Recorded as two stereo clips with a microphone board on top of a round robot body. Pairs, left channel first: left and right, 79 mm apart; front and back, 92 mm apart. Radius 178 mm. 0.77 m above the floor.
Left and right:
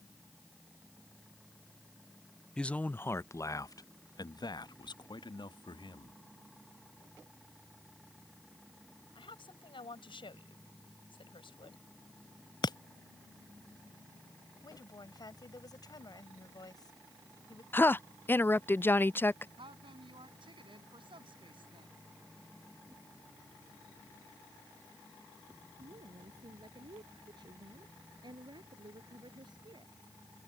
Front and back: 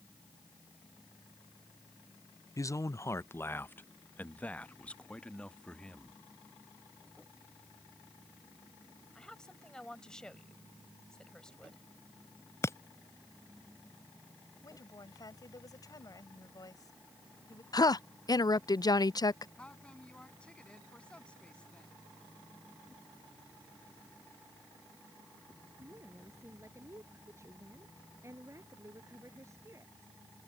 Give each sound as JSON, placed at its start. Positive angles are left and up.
{"t": 2.6, "sound": "a man speaking", "azimuth_deg": 15}
{"t": 9.2, "sound": "a woman speaking", "azimuth_deg": 85}
{"t": 12.6, "sound": "breaking glass", "azimuth_deg": 60}
{"t": 14.6, "sound": "a woman speaking", "azimuth_deg": 50}
{"t": 17.7, "sound": "a woman speaking", "azimuth_deg": 30}
{"t": 19.6, "sound": "a woman speaking", "azimuth_deg": -80}
{"t": 25.8, "sound": "a woman speaking", "azimuth_deg": -120}